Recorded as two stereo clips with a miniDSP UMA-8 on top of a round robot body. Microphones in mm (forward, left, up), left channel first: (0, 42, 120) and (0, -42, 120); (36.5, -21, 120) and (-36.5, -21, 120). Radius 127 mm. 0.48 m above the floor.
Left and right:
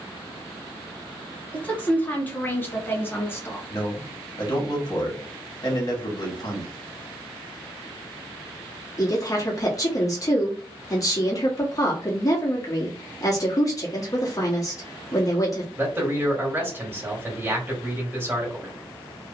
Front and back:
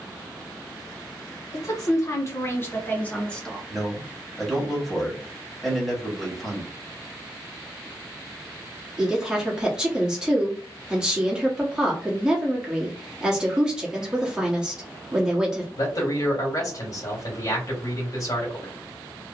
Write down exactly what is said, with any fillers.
It took some time to arrange the things on the stall. No, I don't look for it, and inevitably find it. Edith had her pet chickens, too, and she and her papa could never agree as to whose chickens were the finest. When they went to... Let the reader arrest himself in the act of reading this article.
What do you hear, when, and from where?
1.5 s a woman speaking: 20° left, 1.9 m; by 3.6 s 80° left, 1.2 m
3.7 s a man speaking: 90° left, 1.8 m
9.0 s a woman speaking: 105° left, 1.4 m
15.8 s a man speaking: 20° right, 2 m